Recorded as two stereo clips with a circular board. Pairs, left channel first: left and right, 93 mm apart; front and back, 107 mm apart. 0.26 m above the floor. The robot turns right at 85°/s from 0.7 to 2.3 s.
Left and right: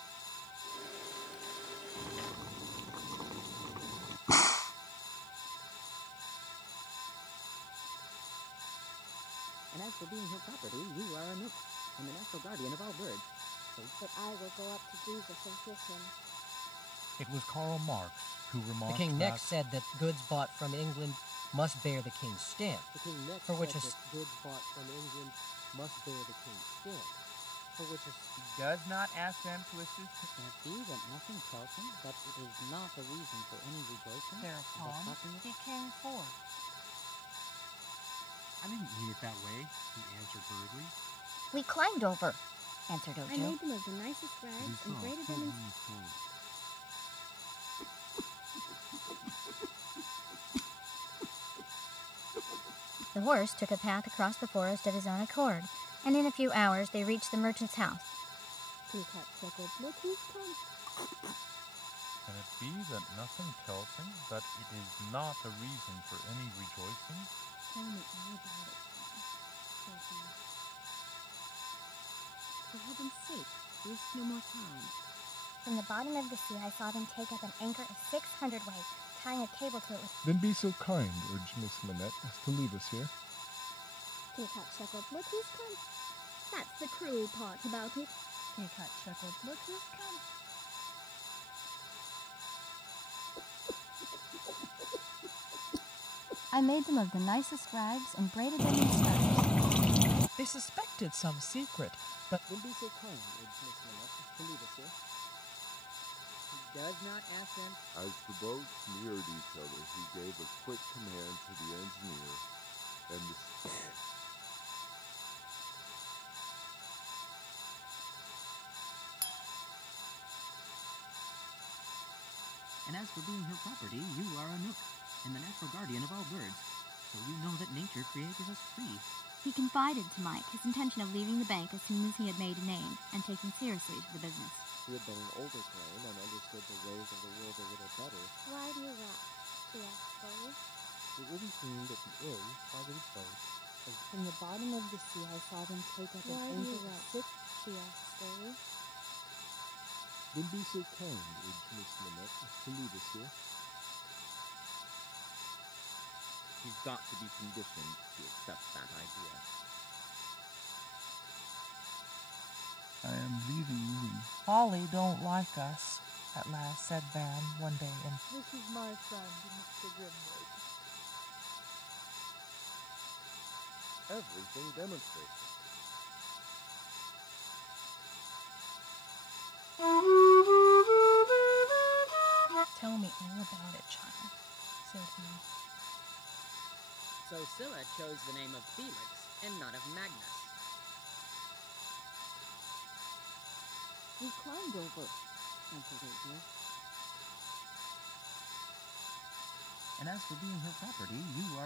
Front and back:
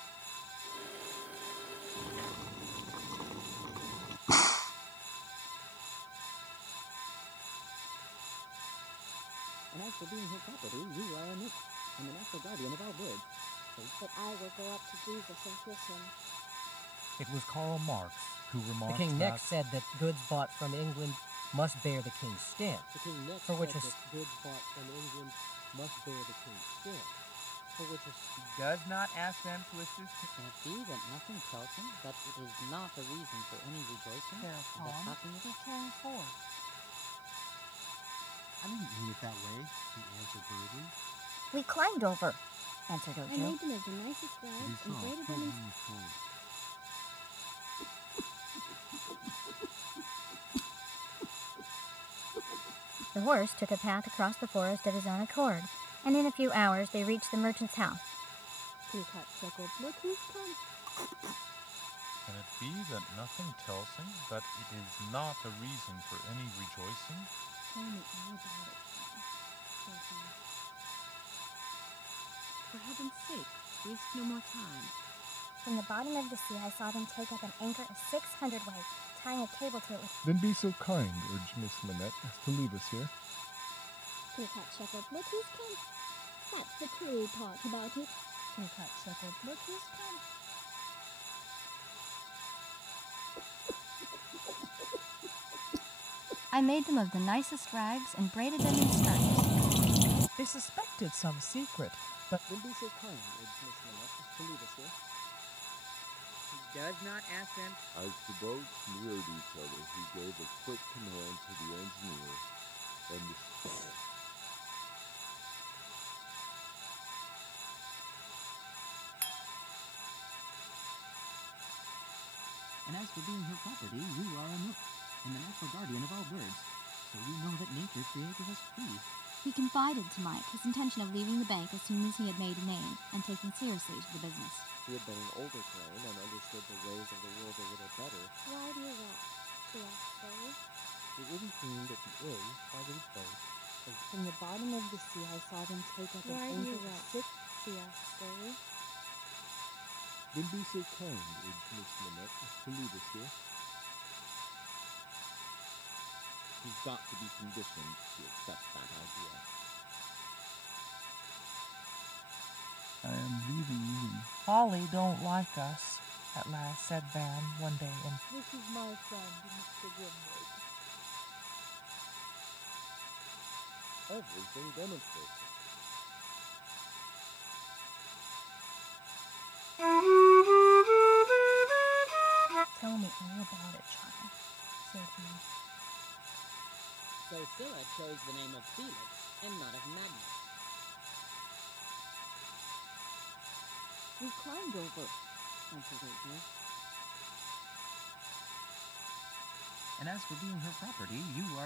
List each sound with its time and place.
1.9 s boiling: 160° right; by 4.2 s 135° right
4.3 s a crack: 45° left
9.7 s a man speaking: 165° right
14.0 s a woman speaking: 130° left
17.2 s a man speaking: 145° right
18.9 s a man speaking: 160° right
22.9 s a man speaking: 175° right
28.4 s a man speaking: 45° right
30.4 s a man speaking: 90° left
34.4 s a woman speaking: 10° left
38.6 s a man speaking: 155° right
41.5 s a woman speaking: 155° left
43.3 s a woman speaking: 160° right
44.6 s a man speaking: 100° right
47.8 s a whoosh: 10° right
53.1 s a woman speaking: 165° left
58.9 s a woman speaking: 105° right
60.9 s tape being pulled: 130° left
62.3 s a man speaking: 80° right
67.7 s a woman speaking: 145° left
72.7 s a woman speaking: 80° left
75.7 s a woman speaking: 155° right
80.2 s a man speaking: 40° left
84.3 s a woman speaking: 145° left
86.5 s a woman speaking: 5° left
88.5 s a woman speaking: 160° left
93.4 s a whoosh: 125° left
96.5 s a woman speaking: 95° left
98.6 s dripping: 10° left
100.4 s a woman speaking: 15° left
102.5 s a man speaking: 125° right
106.5 s a man speaking: 105° left
107.9 s a man speaking: 145° left
113.7 s breathing: 155° left
119.2 s a clink: 75° right
122.9 s a man speaking: 170° left
129.4 s a woman speaking: 160° right
134.9 s a man speaking: 115° right
138.5 s a woman speaking: 165° right
141.2 s a man speaking: 150° right
144.1 s a woman speaking: 55° right
146.2 s a woman speaking: 65° right
150.3 s a man speaking: 120° right
156.6 s a man speaking: 165° left
163.0 s a man speaking: 15° right
164.5 s a woman speaking: 125° right
168.3 s a woman speaking: 150° right
174.1 s a man speaking: 165° left
179.8 s a flute: 95° left
182.8 s a woman speaking: straight ahead
187.2 s a man speaking: straight behind
194.2 s a woman speaking: 125° left
200.0 s a man speaking: 85° left